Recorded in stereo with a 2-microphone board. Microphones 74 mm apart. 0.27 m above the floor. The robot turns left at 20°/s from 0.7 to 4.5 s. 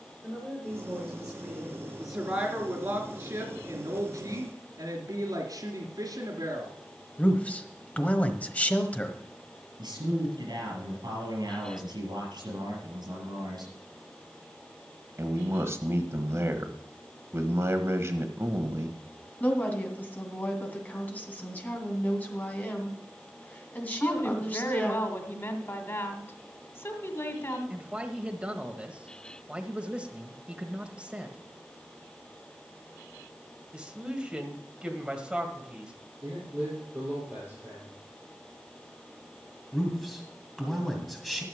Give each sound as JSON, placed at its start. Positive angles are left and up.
{"t": 0.2, "sound": "a woman speaking", "side_deg": -25, "distance_m": 5.0}
{"t": 2.0, "sound": "a woman speaking", "azimuth_deg": -45, "distance_m": 2.5}
{"t": 7.2, "sound": "a man speaking", "side_deg": 20, "distance_m": 1.2}
{"t": 9.8, "sound": "a man speaking", "side_deg": -80, "distance_m": 5.5}
{"t": 15.2, "sound": "a man speaking", "side_deg": -40, "distance_m": 1.2}
{"t": 19.4, "sound": "a woman speaking", "side_deg": 20, "distance_m": 2.5}
{"t": 23.9, "sound": "a woman speaking", "side_deg": 40, "distance_m": 2.0}
{"t": 27.7, "sound": "a man speaking", "side_deg": -15, "distance_m": 1.1}
{"t": 33.7, "sound": "a man speaking", "side_deg": -10, "distance_m": 1.7}
{"t": 36.2, "sound": "a man speaking", "side_deg": -20, "distance_m": 6.0}
{"t": 39.7, "sound": "a man speaking", "side_deg": 0, "distance_m": 2.5}